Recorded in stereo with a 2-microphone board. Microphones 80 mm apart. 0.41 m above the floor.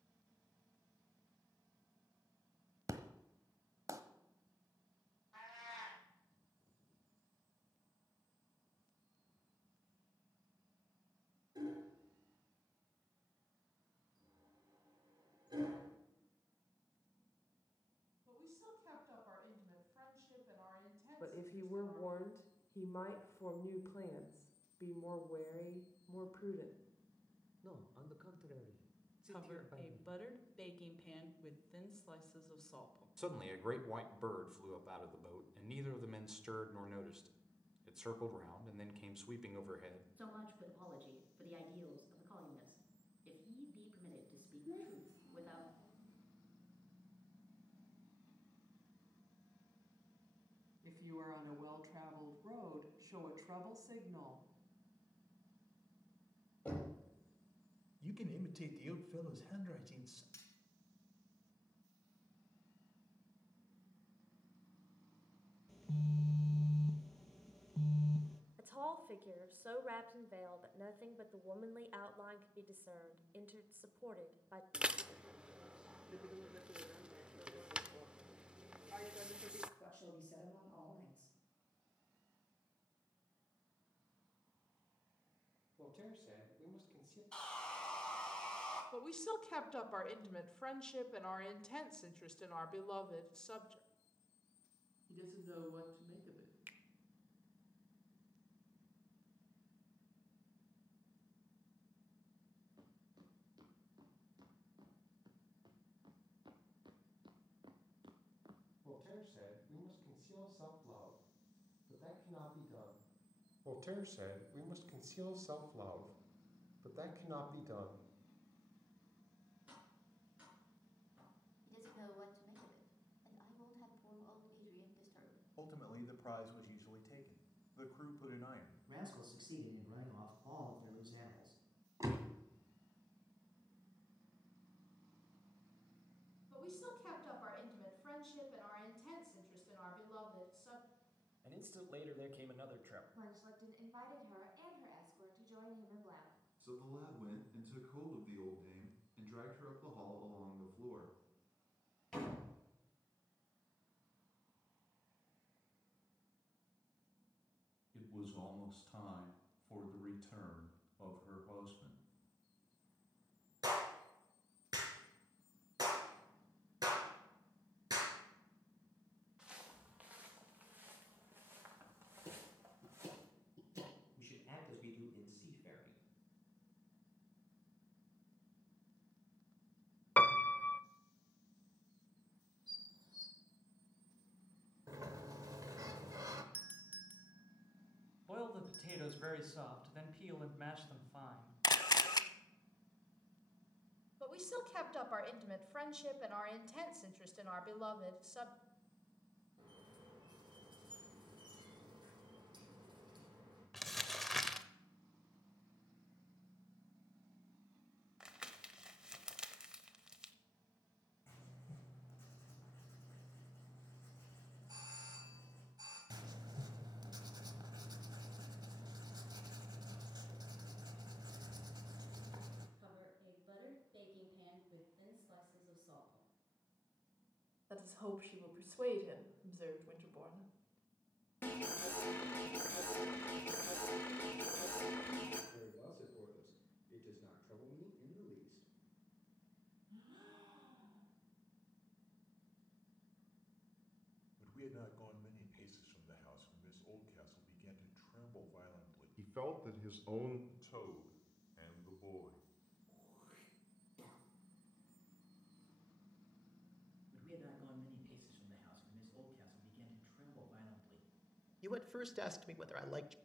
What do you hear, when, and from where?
2.9 s an explosion: 45° right (ahead or behind), 1.1 m
5.3 s a cat meowing: centre (ahead or behind), 6 m
11.6 s hammering: 60° right (ahead or behind), 7 m
18.3 s a woman speaking: 40° right (ahead or behind), 2.5 m
21.2 s a woman speaking: 35° left (ahead or behind), 1.5 m
27.6 s a man speaking: 10° right (ahead or behind), 1.1 m
29.3 s a woman speaking: 10° left (ahead or behind), 1.6 m
33.2 s a man speaking: 5° right (ahead or behind), 1.5 m
40.2 s a woman speaking: 15° right (ahead or behind), 4 m
44.6 s a child speaking: 50° right (ahead or behind), 6 m
50.8 s a woman speaking: 50° right (ahead or behind), 2.5 m
56.6 s knocking: 15° left (ahead or behind), 8.5 m
58.0 s a man speaking: centre (ahead or behind), 1.8 m
60.3 s cutlery clinking: 35° left (ahead or behind), 1.6 m
65.7 s a phone buzzing: 5° left (ahead or behind), 1.6 m
68.6 s a woman speaking: 25° right (ahead or behind), 1.1 m
74.7 s dishes clattering: 15° right (ahead or behind), 0.5 m
79.8 s a woman speaking: 15° left (ahead or behind), 6.5 m
85.8 s a man speaking: 5° right (ahead or behind), 8.5 m
87.3 s sawing: 10° left (ahead or behind), 2.5 m
88.9 s a woman speaking: 10° left (ahead or behind), 1.1 m
95.1 s a woman speaking: 30° right (ahead or behind), 4 m
96.7 s a finger snap: 25° right (ahead or behind), 0.8 m
102.8 s footsteps: 55° right (ahead or behind), 3.5 m; by 108.6 s 65° right (ahead or behind), 1.3 m
108.8 s a man speaking: 5° right (ahead or behind), 3.5 m
113.7 s a man speaking: 45° right (ahead or behind), 1.9 m
119.7 s tapping: 15° right (ahead or behind), 6 m
121.7 s a woman speaking: 35° left (ahead or behind), 3.5 m
125.6 s a man speaking: 45° left (ahead or behind), 1.9 m
128.9 s a man speaking: 70° right (ahead or behind), 4.5 m
132.0 s a door slam: 40° right (ahead or behind), 2 m
136.5 s a woman speaking: centre (ahead or behind), 4 m
141.4 s a man speaking: 30° right (ahead or behind), 2 m
143.2 s a woman speaking: 50° right (ahead or behind), 4.5 m
146.6 s a man speaking: 25° right (ahead or behind), 4 m
152.1 s a door slam: 5° left (ahead or behind), 7.5 m
157.9 s a man speaking: 5° left (ahead or behind), 2.5 m
163.6 s a clap: 55° right (ahead or behind), 5.5 m
169.4 s footsteps: 10° right (ahead or behind), 3 m; by 173.2 s 35° right (ahead or behind), 6 m
172.2 s ticking: 40° right (ahead or behind), 5.5 m
174.2 s a man speaking: 25° left (ahead or behind), 7.5 m
180.2 s a piano: 20° left (ahead or behind), 0.6 m
182.7 s dishes clattering: 65° right (ahead or behind), 4 m
184.9 s a sliding door: 45° right (ahead or behind), 1.2 m
186.5 s a doorbell: 20° right (ahead or behind), 1.3 m
188.3 s a man speaking: 10° right (ahead or behind), 2.5 m
191.6 s a camera shutter: 60° left (ahead or behind), 0.6 m
194.2 s a woman speaking: 5° right (ahead or behind), 1.6 m
199.6 s a squeak: 75° right (ahead or behind), 5 m
203.7 s crumpling: 5° left (ahead or behind), 0.9 m
208.2 s crumpling: 10° right (ahead or behind), 0.9 m
211.3 s writing: 25° left (ahead or behind), 6.5 m
214.7 s a doorbell: 55° right (ahead or behind), 4 m
216.1 s writing: 60° right (ahead or behind), 1.5 m
222.8 s a woman speaking: 75° right (ahead or behind), 6 m
227.7 s a woman speaking: 30° right (ahead or behind), 2 m
231.4 s an alarm: 25° left (ahead or behind), 1.9 m
235.5 s a man speaking: 20° left (ahead or behind), 8 m
239.9 s a gasp: 70° right (ahead or behind), 4 m
244.4 s a man speaking: 35° left (ahead or behind), 1.7 m
249.2 s a man speaking: 25° right (ahead or behind), 1.1 m
250.5 s a man speaking: 50° left (ahead or behind), 1.9 m
252.9 s throat clearing: 10° left (ahead or behind), 5 m
257.1 s a man speaking: 20° right (ahead or behind), 5 m
261.6 s a man speaking: 5° right (ahead or behind), 1.0 m